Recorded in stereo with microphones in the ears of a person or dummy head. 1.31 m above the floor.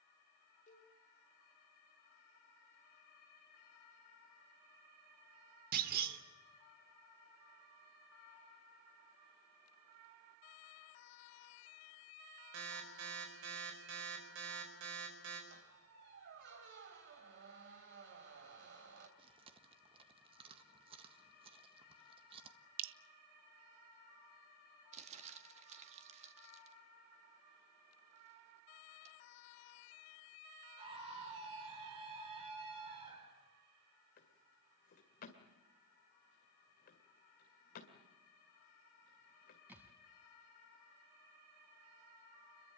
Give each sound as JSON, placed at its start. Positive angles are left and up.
{"t": 0.7, "sound": "a cowbell", "side_deg": 35, "distance_m": 4.0}
{"t": 5.7, "sound": "a clunk", "side_deg": -45, "distance_m": 2.5}
{"t": 12.5, "sound": "an alarm", "side_deg": -65, "distance_m": 5.0}
{"t": 15.5, "sound": "a squeak", "side_deg": -55, "distance_m": 3.0}
{"t": 19.2, "sound": "chewing", "side_deg": -25, "distance_m": 1.6}
{"t": 22.8, "sound": "dripping", "side_deg": -65, "distance_m": 0.9}
{"t": 24.9, "sound": "crumpling", "side_deg": -30, "distance_m": 2.0}
{"t": 30.8, "sound": "a scream", "side_deg": -25, "distance_m": 5.5}
{"t": 34.2, "sound": "a drawer", "side_deg": 45, "distance_m": 2.0}
{"t": 39.7, "sound": "a thud", "side_deg": -5, "distance_m": 2.5}